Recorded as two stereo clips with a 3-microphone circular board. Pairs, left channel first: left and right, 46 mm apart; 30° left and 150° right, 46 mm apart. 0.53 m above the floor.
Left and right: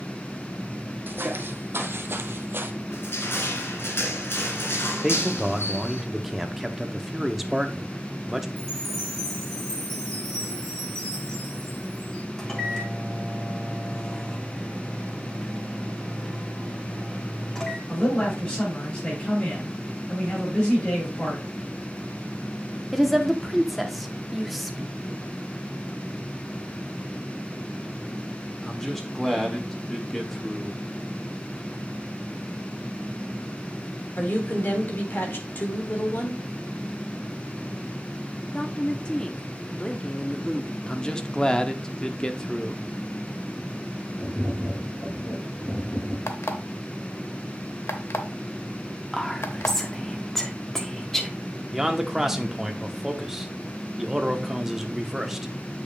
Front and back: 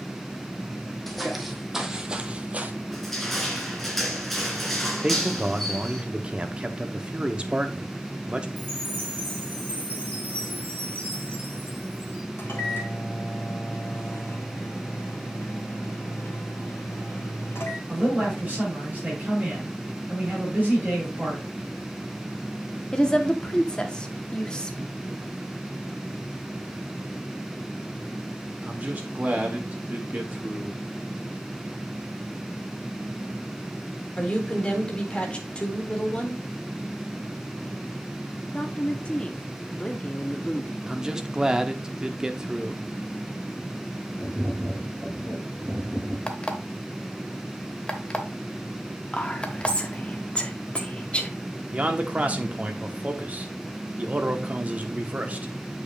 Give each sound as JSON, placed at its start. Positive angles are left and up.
{"t": 1.1, "sound": "footsteps", "azimuth_deg": -60, "distance_m": 1.3}
{"t": 2.9, "sound": "crushing", "azimuth_deg": 115, "distance_m": 1.6}
{"t": 5.0, "sound": "a man speaking", "azimuth_deg": -165, "distance_m": 0.7}
{"t": 8.6, "sound": "a chime", "azimuth_deg": 160, "distance_m": 5.0}
{"t": 12.4, "sound": "a microwave", "azimuth_deg": 15, "distance_m": 2.0}
{"t": 17.9, "sound": "a man speaking", "azimuth_deg": 155, "distance_m": 6.0}
{"t": 22.9, "sound": "a woman speaking", "azimuth_deg": -5, "distance_m": 0.9}
{"t": 28.6, "sound": "a man speaking", "azimuth_deg": 170, "distance_m": 1.7}
{"t": 34.2, "sound": "a woman speaking", "azimuth_deg": 85, "distance_m": 1.7}
{"t": 38.5, "sound": "a woman speaking", "azimuth_deg": 55, "distance_m": 0.9}
{"t": 40.9, "sound": "a man speaking", "azimuth_deg": 145, "distance_m": 0.7}
{"t": 44.2, "sound": "tapping", "azimuth_deg": 135, "distance_m": 4.5}
{"t": 46.3, "sound": "an alarm clock", "azimuth_deg": 90, "distance_m": 0.9}
{"t": 49.1, "sound": "whispering", "azimuth_deg": 15, "distance_m": 0.7}
{"t": 51.7, "sound": "a man speaking", "azimuth_deg": -160, "distance_m": 0.9}